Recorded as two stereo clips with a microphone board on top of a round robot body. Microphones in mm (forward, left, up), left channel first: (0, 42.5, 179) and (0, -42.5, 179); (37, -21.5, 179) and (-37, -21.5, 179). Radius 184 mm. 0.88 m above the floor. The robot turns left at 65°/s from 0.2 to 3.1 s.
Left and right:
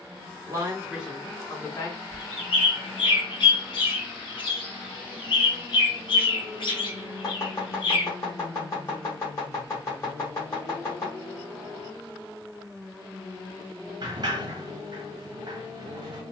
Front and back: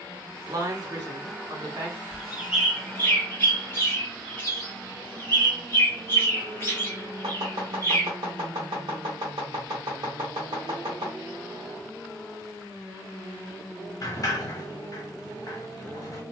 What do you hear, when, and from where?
0.5 s a woman speaking: 135° right, 1.4 m; by 2.0 s 125° left, 1.4 m
2.1 s a bird: 130° left, 1.1 m; by 8.1 s 65° left, 1.1 m
7.2 s chopping: 145° left, 1.0 m
14.0 s a sliding door: 45° right, 0.6 m